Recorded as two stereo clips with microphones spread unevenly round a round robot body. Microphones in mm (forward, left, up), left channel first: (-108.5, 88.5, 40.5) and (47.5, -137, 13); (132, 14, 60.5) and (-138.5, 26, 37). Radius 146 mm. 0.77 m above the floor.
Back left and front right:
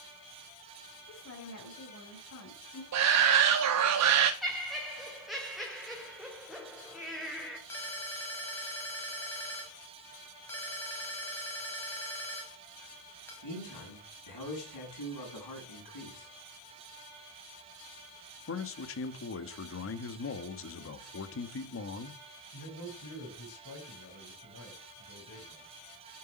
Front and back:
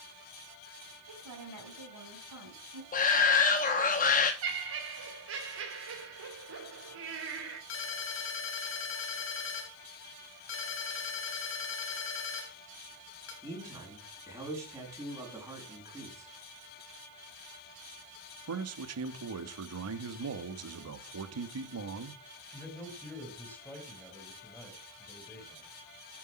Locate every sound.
1.1 s a woman speaking: 165° left, 4.5 m
2.9 s a shout: 65° right, 1.2 m
4.4 s laughter: 145° right, 2 m
7.7 s a ringtone: 40° left, 4 m
13.4 s a man speaking: 100° left, 7 m
18.5 s a man speaking: 165° left, 1.5 m
22.5 s a man speaking: 80° left, 5 m